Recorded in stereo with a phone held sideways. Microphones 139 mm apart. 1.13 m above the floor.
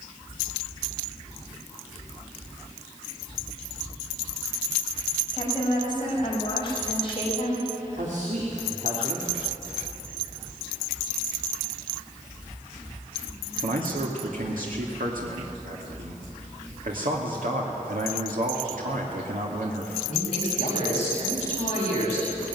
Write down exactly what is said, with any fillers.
Kept in medicine and washed and shaken. How sweet, cousin. When I served the king's chief herdsman, I saw his daughter, and I am resolved to try if I cannot win her. Make me younger, to my years.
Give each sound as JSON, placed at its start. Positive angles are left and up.
{"t": 5.3, "sound": "a woman speaking", "side_deg": 30, "distance_m": 7.0}
{"t": 8.0, "sound": "a man speaking", "side_deg": -65, "distance_m": 3.5}
{"t": 13.6, "sound": "a man speaking", "side_deg": -80, "distance_m": 2.5}
{"t": 20.1, "sound": "a man speaking", "side_deg": 45, "distance_m": 8.0}